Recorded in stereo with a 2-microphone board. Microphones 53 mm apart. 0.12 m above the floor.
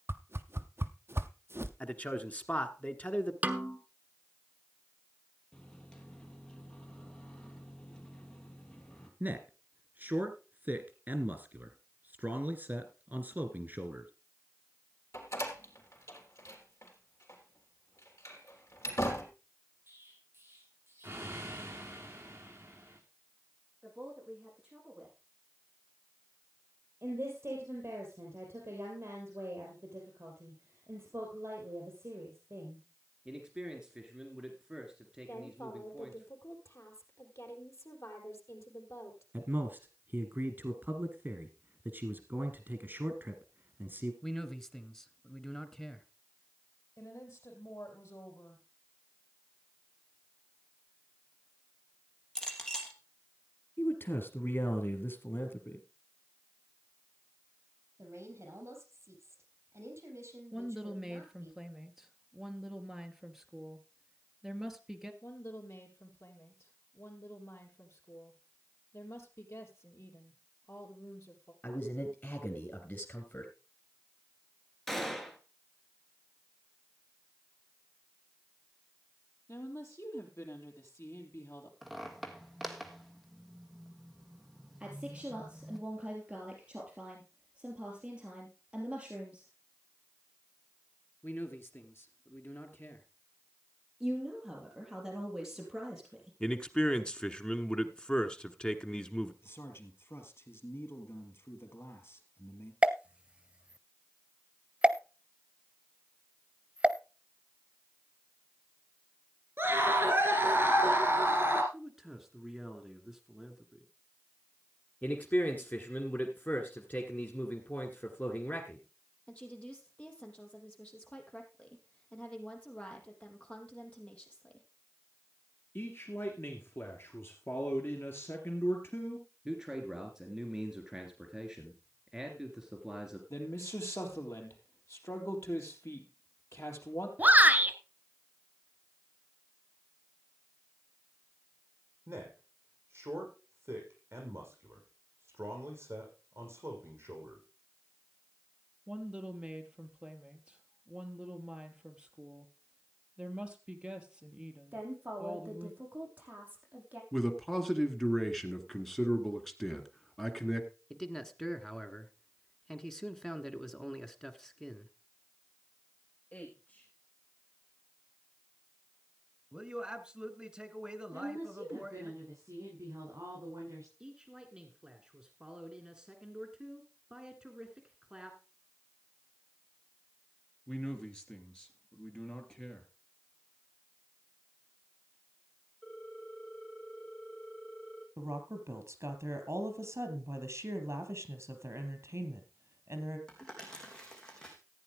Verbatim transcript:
at a chosen spot, they tether the neck. Short, thick, and muscular, strongly set on sloping shoulders. The bull that we had the trouble with. In this state of embarrassment, I took a young man's way out of the difficulty and spoke lightly of a serious thing. Inexperienced fishermen would at first have taken then these moving points. The difficult task of getting the survivors into the boat. At most, he agreed to a public theory that she was going to take a short trip and see. We know these things, but we do not care. In an instant more, it was over. He would test the reality of this philanthropy. The rain had almost ceased. An intermission. One little maid from Playmates. One little mind from school. There must be get one little maid from Playmates. One little mind from school. There must be guests in Eden. All the rooms are full. I was in an agony of discomfort. Now, unless you have been under the sea and beheld. I had six shallots and one clove of garlic chopped fine, some parsley and thyme, and the mushrooms. We know these things, but we do not care. You know, however, how that always surprised me. Inexperienced fishermen would at first have taken these moving. The sergeant thrust his needle gun through the glass, and the maid. Who would test the reality of this philanthropy? Inexperienced fishermen would at first have taken these moving points for floating wreckage. And she deduced the essentials of his wishes quite correctly, and having once arrived at them, clung to them tenaciously. Each lightning flash was followed in a second or two. New trade routes and new means of transportation add to the supplies of... Then Mister Sutherland struggled to his feet, cast one... Why? Neck. Short, thick, and muscular, strongly set on sloping shoulders. One little maid from Playmates, one little mind from school. There must be guests in Eden. Then followed the, the difficult task of getting... With a positive duration of considerable extent, I connect... It did not stir, however, and he soon found that it was only a stuffed skin. H. Will you absolutely take away the life of a poor... Been under the sea and beheld all the wonders. Each lightning flash was followed in a second or two by a terrific clap. We know these things, but we do not care. The Rockford Belts got there all of a sudden by the sheer lavishness of their entertainment, and their...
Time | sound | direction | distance
0.1 | a whoosh | 50° right (ahead or behind) | 0.8 m
1.8 | a man speaking | 30° left (ahead or behind) | 1.3 m
3.4 | a snare drum | 30° right (ahead or behind) | 1.3 m
5.5 | a microwave | 20° left (ahead or behind) | 2.5 m
9.2 | a man speaking | 35° right (ahead or behind) | 1.8 m
15.1 | a door slam | 70° left (ahead or behind) | 3 m
19.9 | an explosion | 45° right (ahead or behind) | 3 m
23.8 | a woman speaking | 15° right (ahead or behind) | 9 m
27.0 | a woman speaking | 50° right (ahead or behind) | 3.5 m
33.2 | a man speaking | 15° right (ahead or behind) | 2 m
35.3 | a woman speaking | 65° left (ahead or behind) | 4 m
39.3 | a man speaking | 40° right (ahead or behind) | 1.3 m
44.2 | a man speaking | 15° left (ahead or behind) | 1.2 m
47.0 | a woman speaking | 70° left (ahead or behind) | 3.5 m
52.4 | a clink | 15° left (ahead or behind) | 2.5 m
53.8 | a man speaking | 45° left (ahead or behind) | 2 m
58.0 | a woman speaking | 60° right (ahead or behind) | 3.5 m
60.5 | a woman speaking | 5° right (ahead or behind) | 1.9 m
65.2 | a woman speaking | 65° left (ahead or behind) | 3.5 m
71.6 | a man speaking | 45° left (ahead or behind) | 2 m
74.9 | a gunshot | 5° left (ahead or behind) | 1.7 m
79.5 | a woman speaking | 60° left (ahead or behind) | 3.5 m
81.8 | a squeak | centre (ahead or behind) | 1.6 m
84.8 | a woman speaking | 20° right (ahead or behind) | 3 m
91.2 | a man speaking | 45° left (ahead or behind) | 2 m
94.0 | a woman speaking | 5° right (ahead or behind) | 4 m
96.4 | a man speaking | 20° left (ahead or behind) | 1.1 m
99.4 | a man speaking | 55° left (ahead or behind) | 3 m
102.8 | a pop | 25° right (ahead or behind) | 0.6 m
109.6 | a scream | 45° right (ahead or behind) | 2.5 m
111.7 | a man speaking | 5° right (ahead or behind) | 1.9 m
115.0 | a man speaking | 35° left (ahead or behind) | 1.7 m
119.3 | a woman speaking | 25° left (ahead or behind) | 4 m
125.8 | a man speaking | 50° left (ahead or behind) | 2.5 m
129.4 | a man speaking | 10° right (ahead or behind) | 2.0 m
133.3 | a man speaking | 65° left (ahead or behind) | 3.5 m
137.2 | a shout | 35° right (ahead or behind) | 1.4 m
142.1 | a man speaking | 50° right (ahead or behind) | 6 m
148.9 | a woman speaking | 15° right (ahead or behind) | 2.5 m
154.7 | a woman speaking | 30° right (ahead or behind) | 5.5 m
157.1 | a man speaking | 5° left (ahead or behind) | 1.6 m
160.9 | a man speaking | 10° left (ahead or behind) | 1.2 m
166.3 | a woman speaking | 35° left (ahead or behind) | 7 m
169.5 | a man speaking | 15° right (ahead or behind) | 1.1 m
171.1 | a woman speaking | 65° right (ahead or behind) | 8.5 m
174.0 | a man speaking | 15° right (ahead or behind) | 1.7 m
180.7 | a man speaking | 20° left (ahead or behind) | 2.5 m
185.8 | a ringtone | 25° left (ahead or behind) | 8.5 m
188.2 | a woman speaking | 60° right (ahead or behind) | 2.5 m
193.3 | crumpling | 15° left (ahead or behind) | 4.5 m